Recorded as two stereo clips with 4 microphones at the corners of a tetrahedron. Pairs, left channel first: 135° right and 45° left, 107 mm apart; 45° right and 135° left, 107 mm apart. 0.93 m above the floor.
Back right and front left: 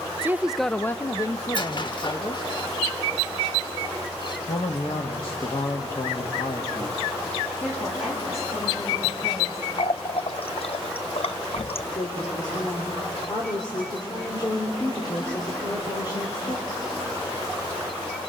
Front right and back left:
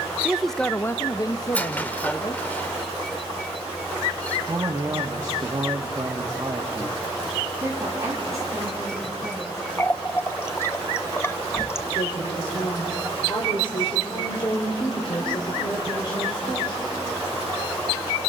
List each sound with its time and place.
0.2 s a man speaking: 75° left, 0.5 m; by 2.4 s 90° right, 1.4 m
1.5 s a squeak: 115° right, 0.8 m
4.5 s a man speaking: 170° right, 1.5 m
7.6 s a woman speaking: 165° right, 6.5 m
9.8 s a running tap: 110° right, 0.6 m
11.9 s a woman speaking: 85° right, 3 m